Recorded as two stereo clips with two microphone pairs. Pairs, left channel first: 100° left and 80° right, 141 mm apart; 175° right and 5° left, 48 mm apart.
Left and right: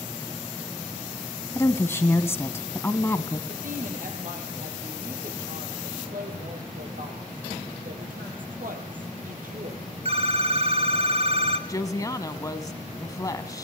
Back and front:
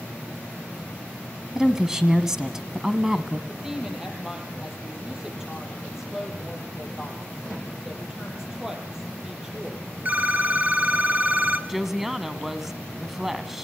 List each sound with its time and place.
1.6 s a woman speaking: 70° left, 1.3 m
3.5 s a woman speaking: 70° right, 6 m
10.1 s a phone ringing: 45° right, 1.3 m
11.7 s a woman speaking: 85° left, 1.4 m